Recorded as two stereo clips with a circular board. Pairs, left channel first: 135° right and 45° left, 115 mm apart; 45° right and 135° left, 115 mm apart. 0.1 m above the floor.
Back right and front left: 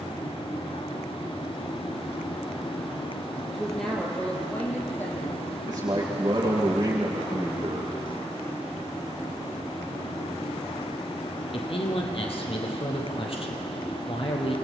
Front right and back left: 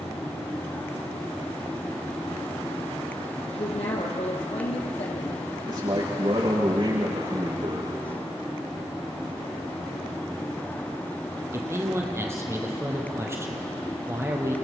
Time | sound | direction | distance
3.5 | a woman speaking | 40° right | 2.5 m
5.7 | a man speaking | 90° left | 7 m
11.5 | a man speaking | 160° right | 3 m